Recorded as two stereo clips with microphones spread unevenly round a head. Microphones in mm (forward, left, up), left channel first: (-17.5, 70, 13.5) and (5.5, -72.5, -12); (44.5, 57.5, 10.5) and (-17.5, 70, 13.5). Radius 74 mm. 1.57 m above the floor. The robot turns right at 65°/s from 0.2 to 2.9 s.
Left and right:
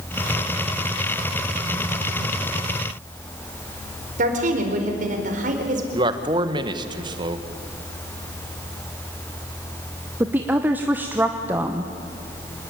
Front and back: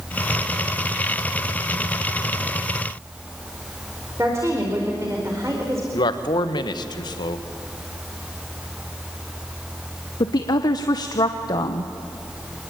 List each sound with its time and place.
4.2 s a woman speaking: 120° right, 4.5 m
5.9 s a man speaking: 20° right, 1.4 m
10.2 s a woman speaking: straight ahead, 1.0 m